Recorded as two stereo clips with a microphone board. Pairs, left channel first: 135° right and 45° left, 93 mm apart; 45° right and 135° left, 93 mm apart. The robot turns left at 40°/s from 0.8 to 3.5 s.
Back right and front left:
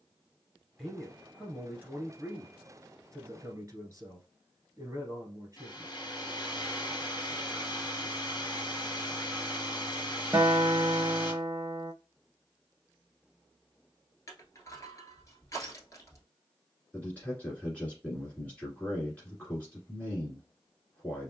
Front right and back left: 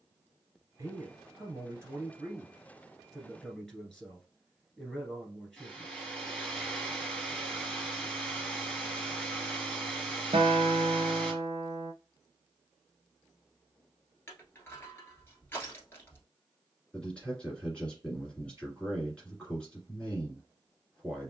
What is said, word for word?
Hey, I'm only twenty-three, said Tubby to himself, and read on more cheerfully. The detective had just been with Mister Gray to the coast of Maine. Why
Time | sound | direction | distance
0.8 | a man speaking | 140° left | 1.3 m
5.6 | a hair dryer | 125° right | 2.5 m
10.3 | a guitar | 120° left | 0.5 m
14.3 | crushing | 100° right | 1.1 m
16.9 | a man speaking | 105° right | 1.8 m